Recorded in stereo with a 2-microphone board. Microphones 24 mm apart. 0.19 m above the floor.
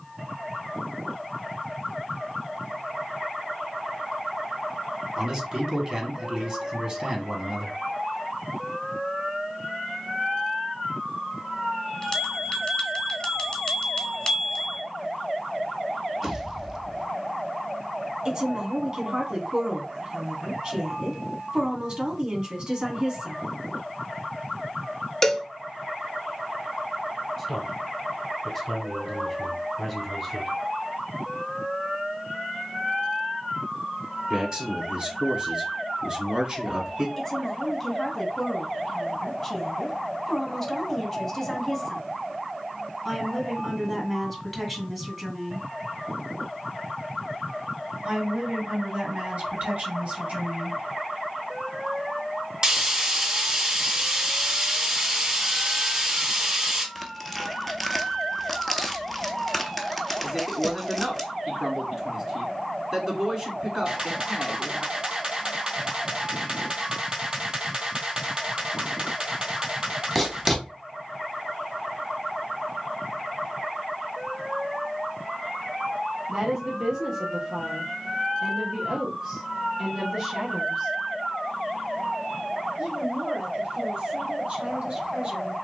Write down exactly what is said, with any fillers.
Honest people can at least understand one another. It's a matter we can hardly quarrel about, however, she added, for almost all the interest is on his side. Stop, exclaimed the old Englishman, rising to his feet. Jackson with his forces was marching up his... It's a matter we can hardly quarrel about, however, she added, for almost all the interest is on his side. I am living under that man's protection, Mister Germain. I am living under that man's protection, Mister Germain. As if it wasn't enough, he grumbled between his teeth, that the boy should pick up the hag without... That is the business of the fire, and of the oaks, and of the shadows. Even Nora could feel a simple childish pleasure in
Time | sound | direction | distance
5.2 | a man speaking | 30° right (ahead or behind) | 1.3 m
12.0 | a bell | 25° left (ahead or behind) | 1.0 m
16.2 | a pop | 15° right (ahead or behind) | 1.2 m
18.2 | a woman speaking | 30° right (ahead or behind) | 1.3 m
25.2 | a cowbell | 20° left (ahead or behind) | 0.6 m
27.4 | a man speaking | 5° left (ahead or behind) | 1.0 m
34.3 | a man speaking | 25° right (ahead or behind) | 2 m
37.2 | a woman speaking | 10° left (ahead or behind) | 1.1 m
43.0 | a woman speaking | 5° right (ahead or behind) | 1.9 m
48.0 | a woman speaking | 50° right (ahead or behind) | 2.5 m
52.6 | frying | 25° right (ahead or behind) | 1.4 m
57.0 | tearing paper | centre (ahead or behind) | 0.7 m
60.2 | a man speaking | 20° right (ahead or behind) | 2 m
63.9 | a camera shutter | 30° right (ahead or behind) | 1.3 m
70.2 | writing | centre (ahead or behind) | 1.1 m
76.3 | a woman speaking | 30° right (ahead or behind) | 1.7 m
82.8 | a woman speaking | 45° right (ahead or behind) | 2.5 m